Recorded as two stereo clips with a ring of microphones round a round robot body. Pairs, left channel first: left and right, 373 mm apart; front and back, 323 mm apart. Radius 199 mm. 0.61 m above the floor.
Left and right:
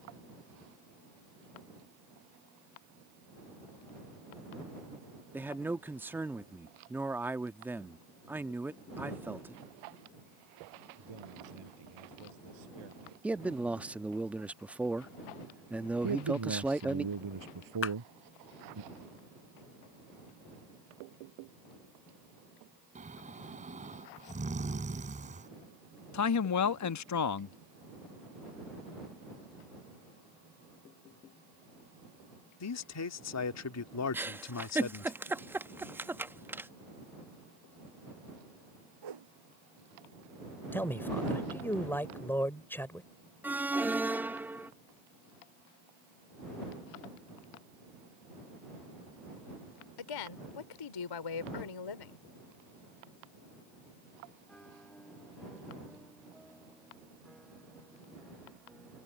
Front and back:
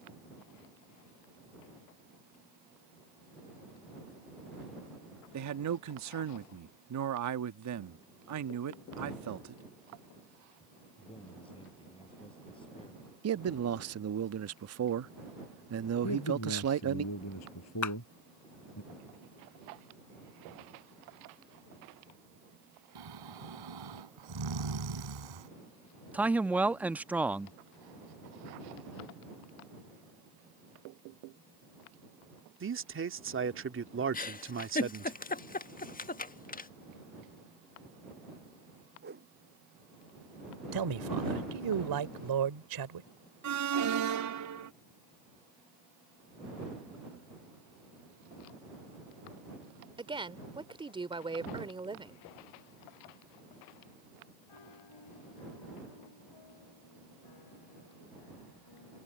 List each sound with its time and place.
5.3 s a man speaking: 175° right
11.0 s a man speaking: 75° right
13.2 s a man speaking: 175° right
16.0 s a man speaking: 50° right
17.8 s a clap: 35° left
22.9 s snoring: 160° right
26.1 s a man speaking: 95° left
32.6 s a man speaking: 135° left
34.1 s a giggle: 15° right
39.0 s a whoosh: 115° right
40.7 s a man speaking: 175° left
43.4 s an alarm: 175° right
50.0 s a woman speaking: 105° left
54.5 s a piano: straight ahead